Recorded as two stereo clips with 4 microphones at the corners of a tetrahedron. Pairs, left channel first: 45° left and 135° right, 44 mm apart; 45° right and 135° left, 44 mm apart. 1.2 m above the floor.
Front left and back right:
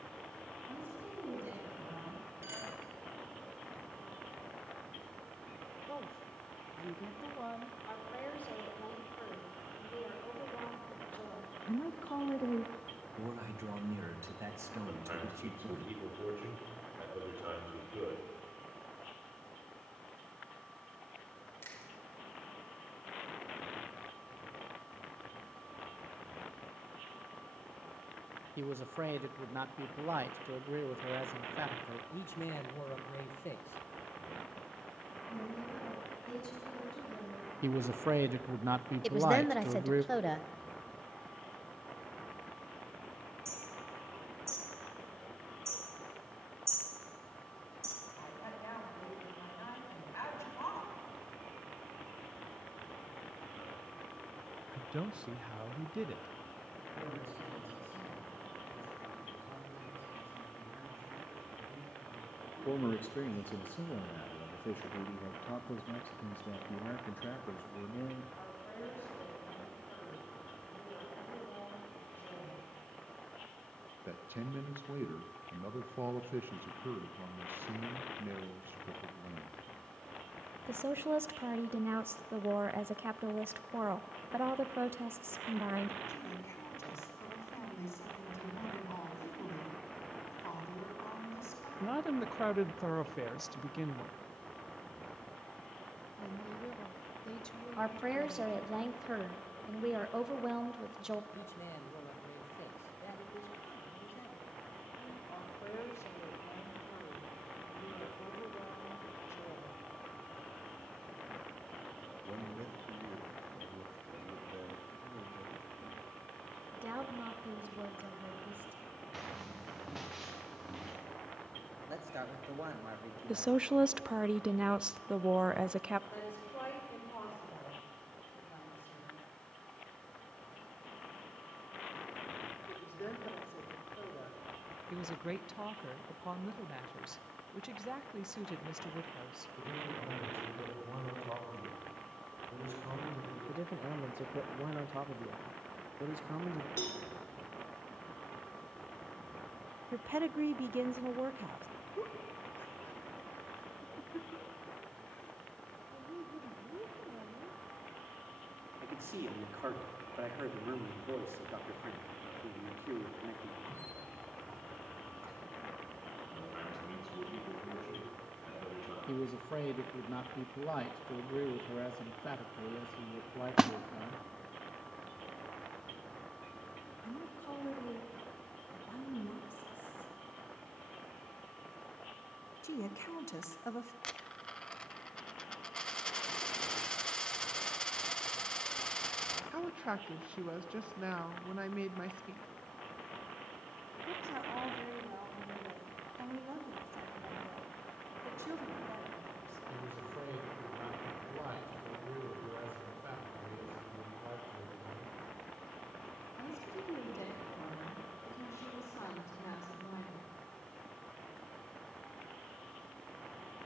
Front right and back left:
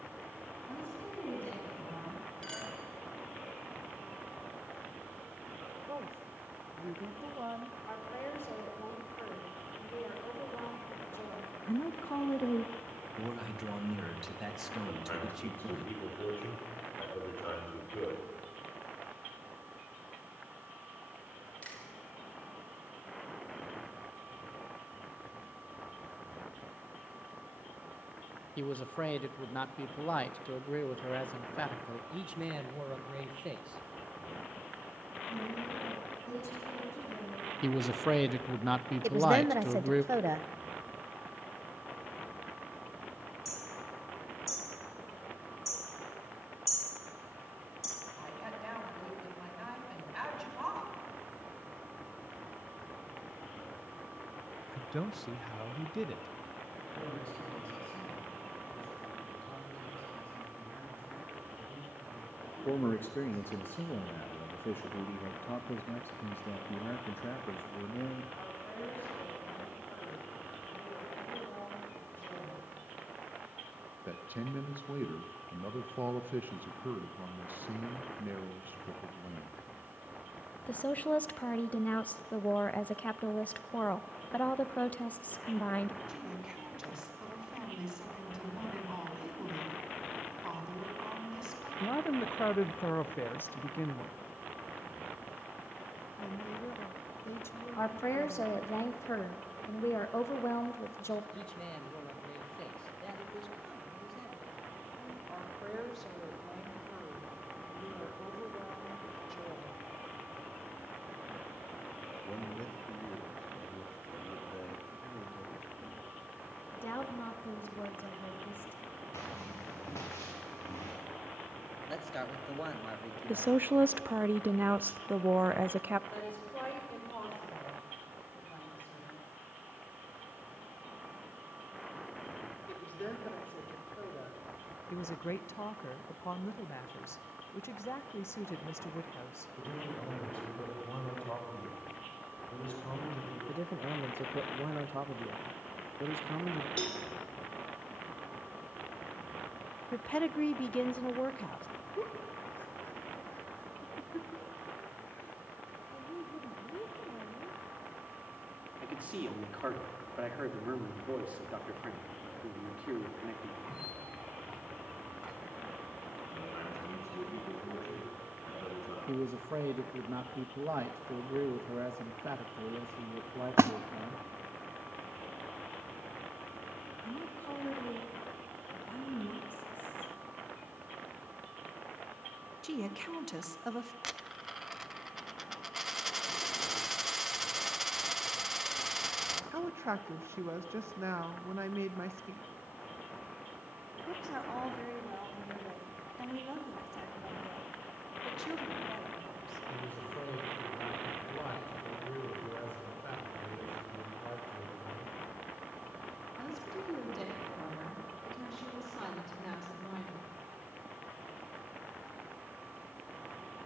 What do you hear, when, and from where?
0.7 s a woman speaking: 95° right, 8.5 m
2.4 s a clink: 120° right, 4 m
5.9 s a woman speaking: 120° left, 0.8 m
7.8 s a woman speaking: 10° right, 4 m
11.7 s a woman speaking: 5° right, 1.0 m
13.2 s a man speaking: 145° right, 1.8 m
14.9 s a man speaking: 95° right, 5 m
21.6 s chewing: 15° left, 5 m
28.6 s a man speaking: 105° right, 0.6 m
32.1 s a man speaking: 70° left, 1.2 m
35.3 s a woman speaking: 25° right, 8.5 m
37.6 s a man speaking: 140° right, 0.5 m
39.0 s a woman speaking: 130° left, 0.7 m
43.5 s hammering: 135° right, 8.5 m
48.2 s a woman speaking: 55° left, 5.5 m
54.7 s a man speaking: 150° right, 0.5 m
56.9 s a man speaking: 110° right, 10 m
62.6 s a man speaking: 5° right, 0.8 m
68.3 s a woman speaking: straight ahead, 8.5 m
74.1 s a man speaking: 175° right, 1.1 m
80.7 s a woman speaking: 100° right, 0.8 m
86.1 s a woman speaking: 60° left, 4.5 m
91.8 s a woman speaking: 40° right, 0.6 m
96.2 s a woman speaking: 25° right, 1.0 m
97.8 s a woman speaking: 60° right, 1.6 m
101.3 s a man speaking: 25° left, 1.8 m
103.0 s a man speaking: 40° left, 3 m
105.3 s a woman speaking: 45° left, 3 m
112.2 s a man speaking: 110° right, 2 m
116.7 s a woman speaking: 90° right, 1.9 m
119.1 s footsteps: 50° right, 6 m; by 120.9 s 60° right, 6 m
121.9 s a man speaking: 135° right, 2 m
123.3 s a woman speaking: 160° left, 0.5 m
126.1 s a woman speaking: 5° left, 6 m
132.7 s a woman speaking: 10° left, 4 m
134.9 s a woman speaking: 60° right, 0.8 m
139.6 s a man speaking: 105° right, 5 m
143.5 s a man speaking: 175° left, 0.6 m
146.8 s a cowbell: 25° left, 3.5 m
149.9 s a woman speaking: 100° right, 0.5 m
152.0 s a giggle: straight ahead, 1.7 m
155.9 s a woman speaking: 105° right, 1.2 m
158.8 s a man speaking: 165° right, 2 m
163.7 s a squeak: 155° right, 4.5 m
166.3 s a man speaking: 45° right, 9 m
169.1 s a man speaking: 105° left, 1.1 m
173.6 s a splash: 145° left, 0.7 m
177.0 s a woman speaking: straight ahead, 3 m
182.6 s a woman speaking: 50° left, 1.2 m
184.0 s a dropped coin: 65° left, 0.6 m
189.5 s a woman speaking: 160° left, 0.9 m
194.1 s a woman speaking: 145° right, 3 m
199.7 s a man speaking: 95° right, 4 m
206.4 s a woman speaking: 45° left, 4 m